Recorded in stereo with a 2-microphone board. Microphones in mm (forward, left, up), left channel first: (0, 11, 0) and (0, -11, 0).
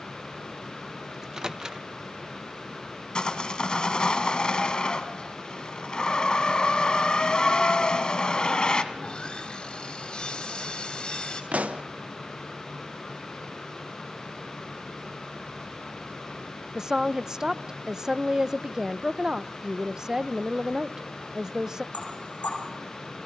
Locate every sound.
1.1 s a microwave: 30° right (ahead or behind), 0.5 m
3.1 s sawing: 35° left (ahead or behind), 1.7 m
8.9 s sawing: 45° left (ahead or behind), 3.5 m
11.5 s a pop: 80° right, 0.6 m
16.8 s a woman speaking: 30° right (ahead or behind), 0.5 m
21.9 s knocking: 90° left, 5.5 m